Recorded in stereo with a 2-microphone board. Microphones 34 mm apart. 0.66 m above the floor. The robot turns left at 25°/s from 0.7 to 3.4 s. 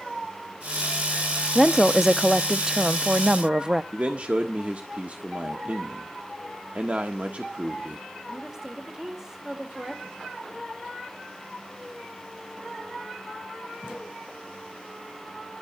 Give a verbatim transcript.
Rental is a collective term for a number of rents. He then showed me his piece for my opinion, and I much approved it. You have stated the case? I'll go for it.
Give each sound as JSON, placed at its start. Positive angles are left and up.
{"t": 1.6, "sound": "a woman speaking", "azimuth_deg": 0, "distance_m": 0.5}
{"t": 3.9, "sound": "a man speaking", "side_deg": -35, "distance_m": 1.3}
{"t": 8.3, "sound": "a woman speaking", "side_deg": -15, "distance_m": 1.9}